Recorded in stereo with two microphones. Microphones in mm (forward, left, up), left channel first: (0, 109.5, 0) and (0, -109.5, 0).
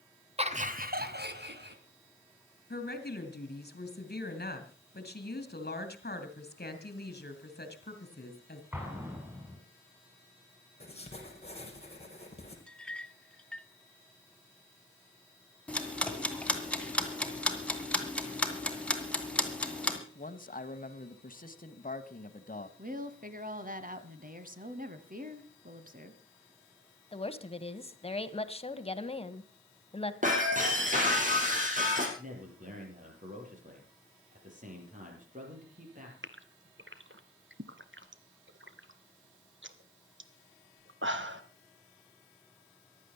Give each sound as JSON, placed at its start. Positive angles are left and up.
{"t": 0.4, "sound": "laughter", "side_deg": -30, "distance_m": 1.5}
{"t": 2.7, "sound": "a woman speaking", "side_deg": 45, "distance_m": 2.5}
{"t": 8.7, "sound": "an explosion", "side_deg": -10, "distance_m": 6.0}
{"t": 10.8, "sound": "writing", "side_deg": 30, "distance_m": 5.0}
{"t": 12.7, "sound": "a clink", "side_deg": 5, "distance_m": 0.6}
{"t": 15.7, "sound": "ticking", "side_deg": 5, "distance_m": 2.0}
{"t": 20.1, "sound": "a man speaking", "side_deg": 40, "distance_m": 1.2}
{"t": 22.8, "sound": "a woman speaking", "side_deg": -40, "distance_m": 1.4}
{"t": 27.1, "sound": "a woman speaking", "side_deg": 25, "distance_m": 1.1}
{"t": 30.2, "sound": "breaking glass", "side_deg": -35, "distance_m": 4.5}
{"t": 32.2, "sound": "a man speaking", "side_deg": -35, "distance_m": 6.5}
{"t": 36.2, "sound": "a gasp", "side_deg": -60, "distance_m": 1.1}